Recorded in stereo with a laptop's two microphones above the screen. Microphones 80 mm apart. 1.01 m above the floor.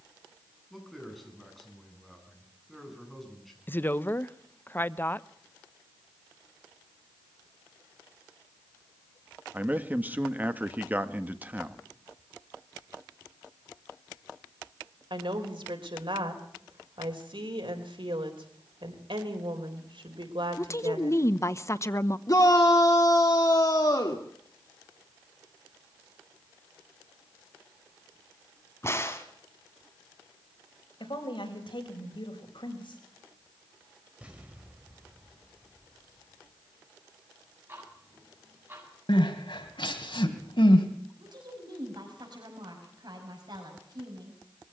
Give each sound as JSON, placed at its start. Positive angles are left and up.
{"t": 0.7, "sound": "a man speaking", "side_deg": 0, "distance_m": 9.5}
{"t": 3.7, "sound": "a woman speaking", "side_deg": 25, "distance_m": 0.6}
{"t": 9.5, "sound": "a man speaking", "side_deg": -20, "distance_m": 1.8}
{"t": 15.1, "sound": "a woman speaking", "side_deg": -85, "distance_m": 4.0}
{"t": 20.6, "sound": "a woman speaking", "side_deg": 35, "distance_m": 0.9}
{"t": 22.3, "sound": "a shout", "side_deg": 45, "distance_m": 2.0}
{"t": 28.8, "sound": "a crack", "side_deg": 30, "distance_m": 3.0}
{"t": 31.0, "sound": "a woman speaking", "side_deg": 80, "distance_m": 5.0}
{"t": 34.2, "sound": "an explosion", "side_deg": -15, "distance_m": 4.5}
{"t": 37.7, "sound": "ticking", "side_deg": -25, "distance_m": 8.0}
{"t": 39.1, "sound": "crying", "side_deg": 75, "distance_m": 2.5}
{"t": 41.2, "sound": "a woman speaking", "side_deg": -60, "distance_m": 6.0}